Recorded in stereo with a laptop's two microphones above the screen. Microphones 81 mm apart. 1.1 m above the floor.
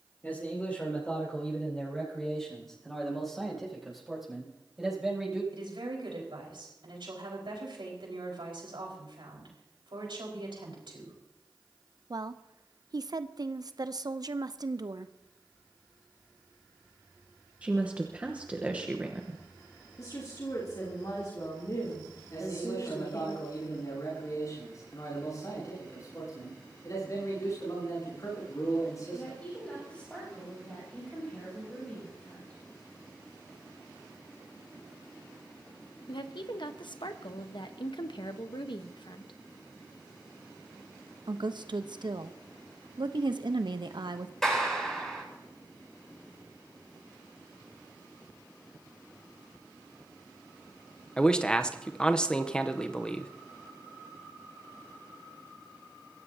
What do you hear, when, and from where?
0.2 s a man speaking: 20° left (ahead or behind), 5 m; by 5.4 s 10° right (ahead or behind), 7.5 m
5.5 s a woman speaking: 75° right (ahead or behind), 5 m
12.1 s a woman speaking: 55° right (ahead or behind), 0.6 m
17.6 s a woman speaking: 15° right (ahead or behind), 1.0 m
20.0 s a woman speaking: 50° left (ahead or behind), 3 m
22.3 s a man speaking: 40° left (ahead or behind), 10 m
29.1 s a woman speaking: 15° left (ahead or behind), 8.5 m
36.1 s a woman speaking: 70° left (ahead or behind), 1.1 m
41.3 s a woman speaking: 65° right (ahead or behind), 0.9 m
44.4 s a clap: 5° left (ahead or behind), 7.5 m
51.2 s a man speaking: 10° left (ahead or behind), 0.7 m